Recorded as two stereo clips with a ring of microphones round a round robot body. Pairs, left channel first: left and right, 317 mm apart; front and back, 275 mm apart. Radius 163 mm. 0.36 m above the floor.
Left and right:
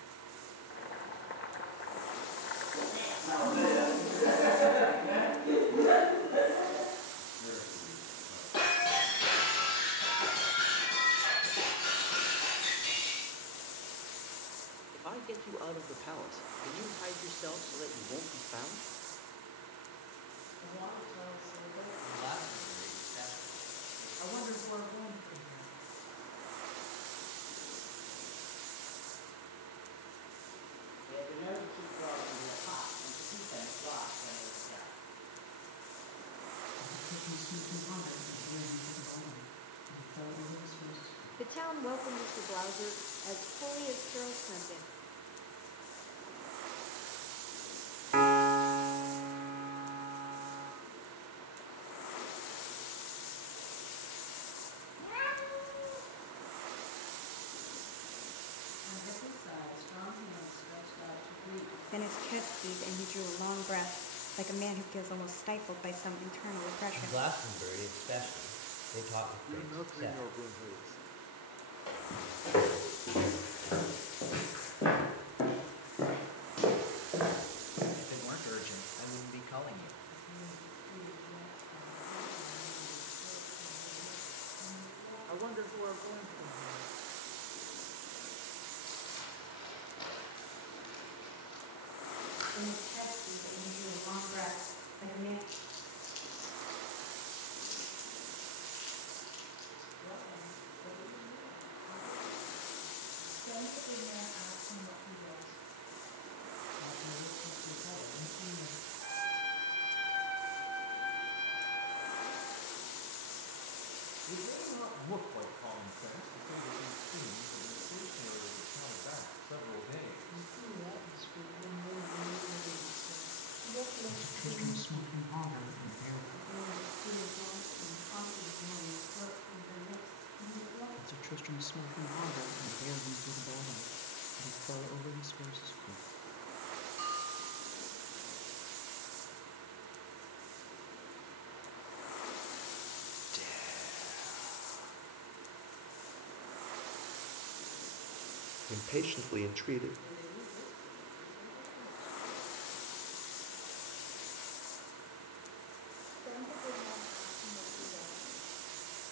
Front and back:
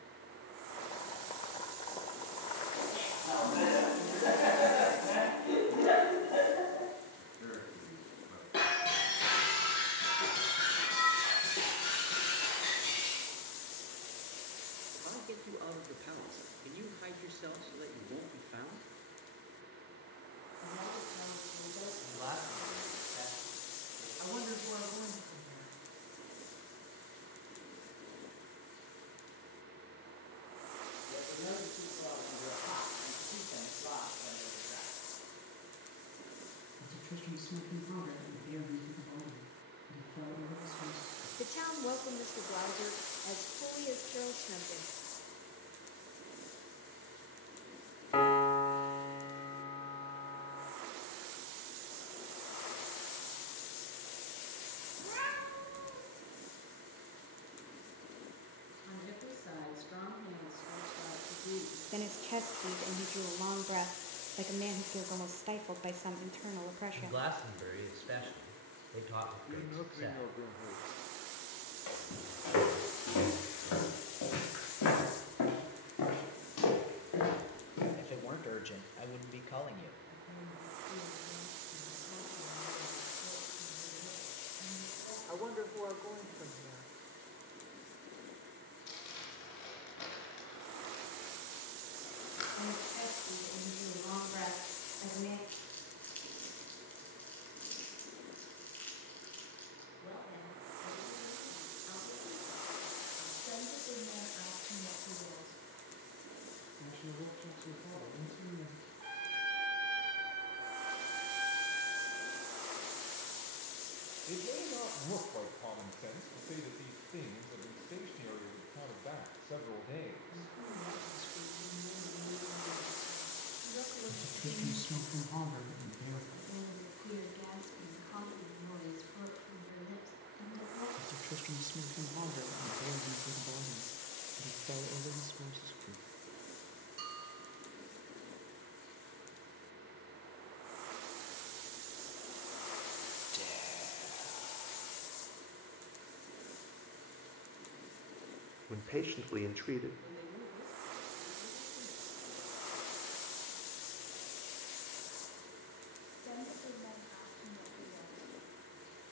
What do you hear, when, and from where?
0.7 s boiling: 60° left, 1.3 m
2.7 s laughter: 10° right, 8 m
7.2 s a man speaking: 15° left, 3.5 m
8.5 s breaking glass: 50° left, 7 m
14.9 s a woman speaking: straight behind, 1.3 m
20.6 s a woman speaking: 30° left, 10 m
22.0 s a man speaking: 100° left, 3.5 m
24.2 s a woman speaking: 145° left, 3 m
31.1 s a man speaking: 25° left, 8.5 m
36.8 s a woman speaking: 60° left, 5.5 m
41.4 s a woman speaking: 10° left, 1.1 m
48.1 s a piano: 55° right, 1.5 m
55.0 s a cat meowing: 135° left, 1.8 m
58.8 s a woman speaking: 45° left, 5 m
61.9 s a woman speaking: 135° left, 1.1 m
67.0 s a man speaking: 150° right, 1.1 m
69.5 s a man speaking: 20° right, 0.9 m
71.9 s footsteps: 15° left, 8.5 m; by 77.9 s 5° right, 5 m
78.0 s a man speaking: 65° left, 1.7 m
80.1 s a woman speaking: 55° left, 7.5 m
85.3 s a woman speaking: 90° right, 0.9 m
88.9 s crumpling: 15° left, 5 m
92.5 s a woman speaking: 5° left, 7 m
95.5 s crumpling: 85° left, 3.5 m
100.0 s a woman speaking: 35° left, 6.5 m
103.5 s a woman speaking: 45° left, 5 m
106.8 s a man speaking: 65° left, 6 m
109.0 s a trumpet: straight behind, 3 m
114.3 s a man speaking: 55° left, 1.7 m
120.3 s a woman speaking: 15° right, 1.9 m
124.1 s a woman speaking: 70° left, 3 m
126.3 s a woman speaking: 10° left, 3.5 m
131.0 s a woman speaking: 135° left, 1.0 m
137.0 s a bell: 175° right, 1.9 m
143.3 s whispering: 65° left, 1.2 m
148.7 s a man speaking: 110° right, 0.9 m
150.0 s a woman speaking: 145° left, 2 m
156.2 s a woman speaking: 15° right, 1.4 m